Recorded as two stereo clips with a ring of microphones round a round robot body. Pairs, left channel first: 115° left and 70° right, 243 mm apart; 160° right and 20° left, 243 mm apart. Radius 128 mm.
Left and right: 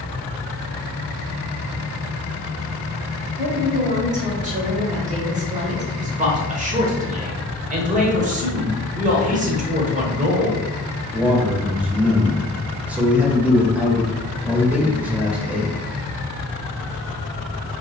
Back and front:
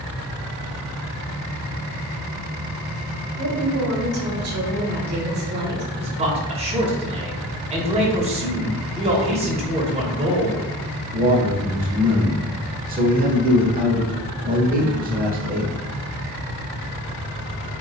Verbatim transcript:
Well, people often tell the children about David's flight. Spot a short delay, and labor soon we all hasten toward one goal. Water comes moon. So we had to do without boating this last day.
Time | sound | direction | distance
3.4 | a woman speaking | 15° right | 1.4 m
6.0 | a man speaking | 25° right | 1.1 m
11.1 | a man speaking | 15° left | 1.1 m